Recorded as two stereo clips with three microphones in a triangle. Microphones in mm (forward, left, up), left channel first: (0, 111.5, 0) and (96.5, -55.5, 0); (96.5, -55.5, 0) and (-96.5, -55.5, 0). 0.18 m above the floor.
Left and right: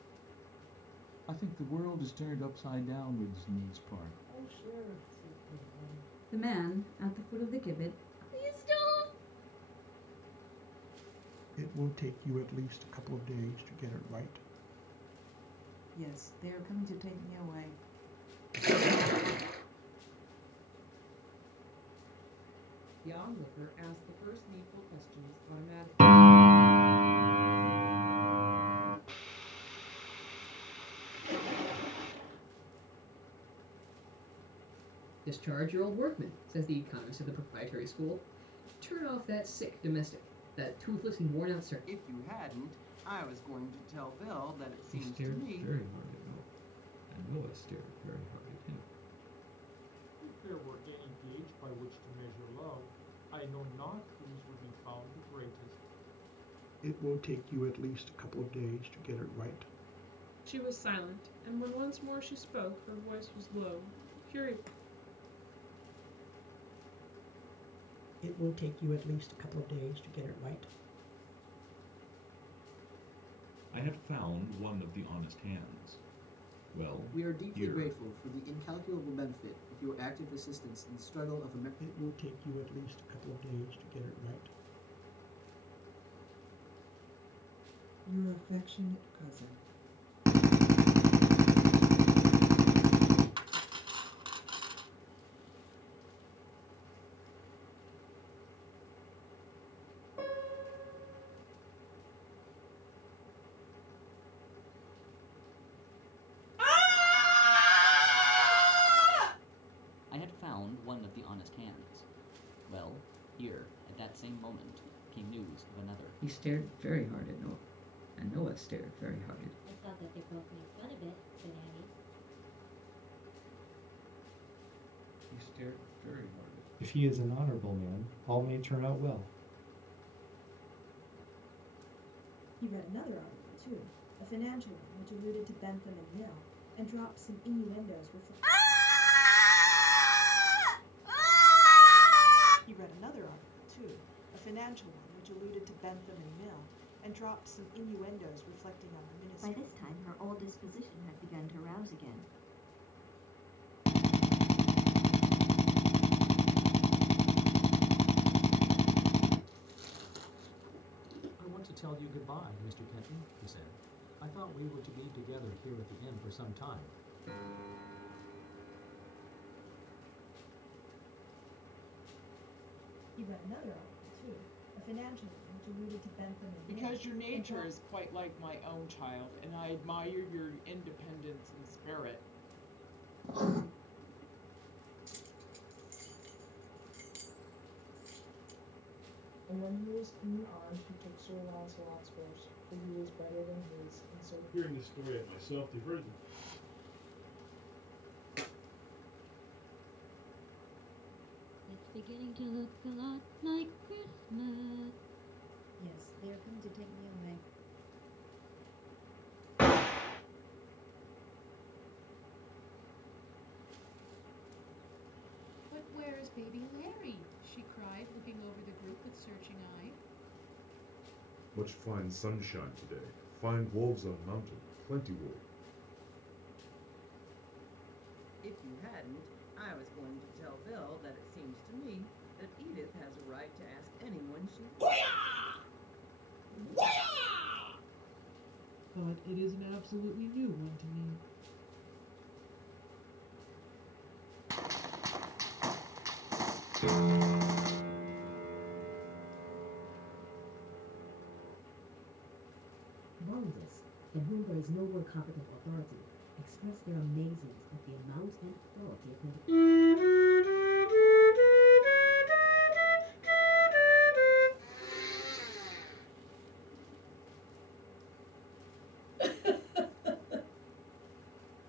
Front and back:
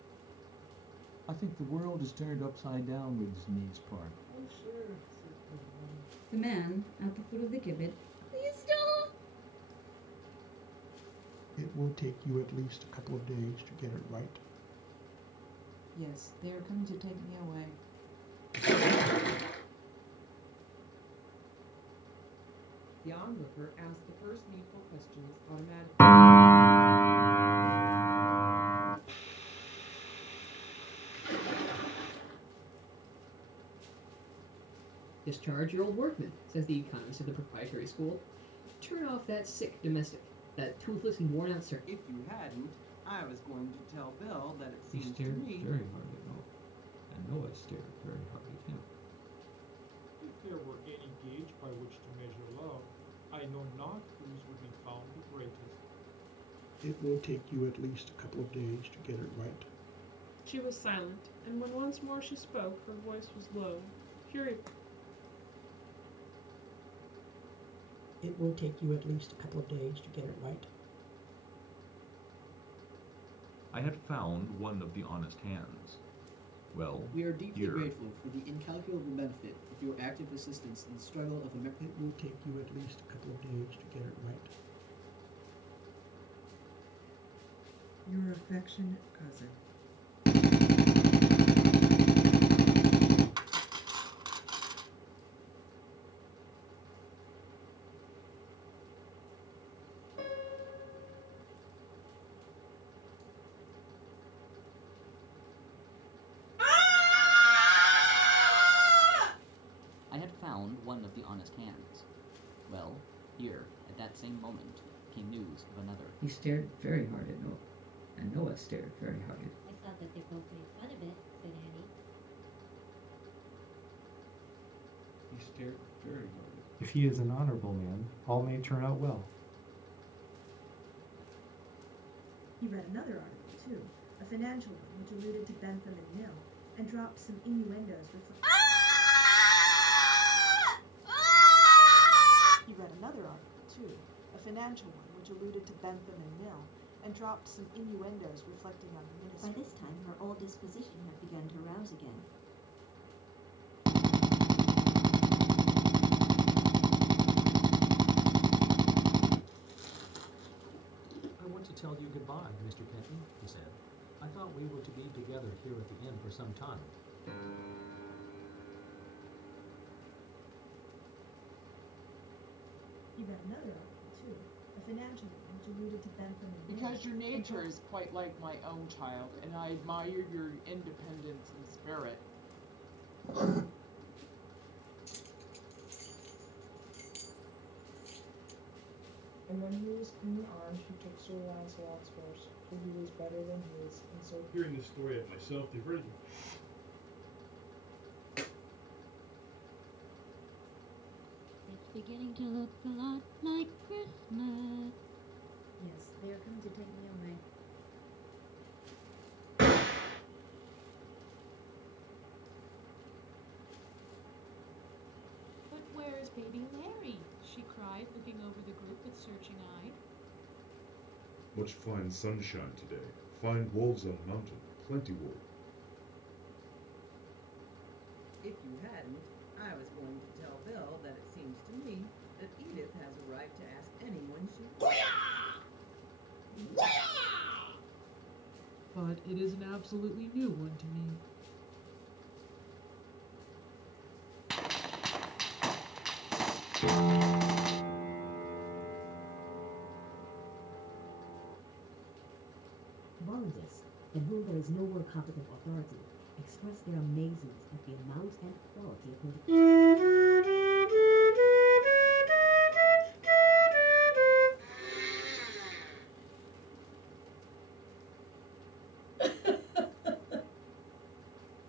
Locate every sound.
1.3 s a man speaking: 145° left, 1.0 m
4.3 s a man speaking: 155° right, 4.5 m
6.3 s a woman speaking: 40° left, 2.5 m
8.3 s crying: 145° left, 0.7 m
11.6 s a man speaking: 10° right, 1.2 m
15.9 s a woman speaking: 175° left, 1.5 m
18.5 s a splash: 20° right, 1.6 m
23.0 s a woman speaking: 30° right, 3 m
26.0 s a piano: 70° right, 0.6 m
29.1 s a hiss: 35° left, 2 m
31.1 s a splash: 10° right, 4.5 m
35.3 s a man speaking: 45° right, 1.8 m
41.9 s a woman speaking: 25° left, 1.8 m
44.9 s a man speaking: 45° right, 1.4 m
50.2 s a woman speaking: 165° left, 1.8 m
56.8 s a man speaking: 40° left, 1.6 m
60.5 s a woman speaking: 35° right, 1.6 m
64.7 s chopping: 105° right, 1.4 m
68.2 s a man speaking: 145° left, 1.4 m
73.7 s a man speaking: 80° right, 2.0 m
77.1 s a man speaking: 175° right, 1.7 m
81.8 s a man speaking: 160° left, 2 m
88.1 s a woman speaking: straight ahead, 2.5 m
90.3 s a drill: 15° left, 1.6 m
93.4 s cutlery clinking: 115° right, 0.8 m
100.2 s a piano: 20° left, 2.5 m
106.6 s a scream: 150° right, 3.5 m
110.1 s a man speaking: 140° left, 1.1 m
116.2 s a man speaking: 145° right, 2.5 m
119.7 s a woman speaking: 120° right, 4 m
125.3 s a man speaking: 45° right, 3.5 m
126.8 s a man speaking: 75° right, 1.6 m
132.6 s a woman speaking: straight behind, 3.5 m
138.4 s a scream: 55° left, 1.4 m
142.7 s a woman speaking: 135° left, 1.3 m
149.4 s a woman speaking: 40° left, 1.7 m
153.9 s a drill: 135° left, 0.6 m
159.5 s chewing: 25° right, 3.5 m
161.4 s a man speaking: 60° left, 1.5 m
167.3 s a piano: 35° right, 2 m
173.2 s a woman speaking: 15° right, 5 m
176.7 s a woman speaking: 135° left, 1.1 m
183.2 s writing: 125° right, 4.5 m
185.1 s keys jangling: 55° right, 3 m
189.5 s a woman speaking: 130° right, 5 m
194.5 s a man speaking: 170° right, 4.5 m
196.2 s a whoosh: 125° right, 5.5 m
198.4 s a clap: 85° right, 2.5 m
201.7 s singing: 115° right, 0.6 m
205.8 s a woman speaking: 15° right, 3 m
209.6 s a gunshot: 155° right, 2 m
215.7 s a woman speaking: 135° left, 1.4 m
221.6 s a man speaking: 15° left, 3 m
228.4 s a woman speaking: 150° right, 2 m
234.8 s a shout: 5° right, 4 m
238.9 s a woman speaking: 90° right, 2 m
244.5 s a gunshot: 95° right, 0.5 m
246.8 s a piano: 30° right, 1.8 m
253.2 s a woman speaking: 45° right, 1.8 m
259.5 s a flute: 145° left, 1.0 m
264.6 s a blender: 170° right, 2.5 m
269.2 s a giggle: 25° right, 5.5 m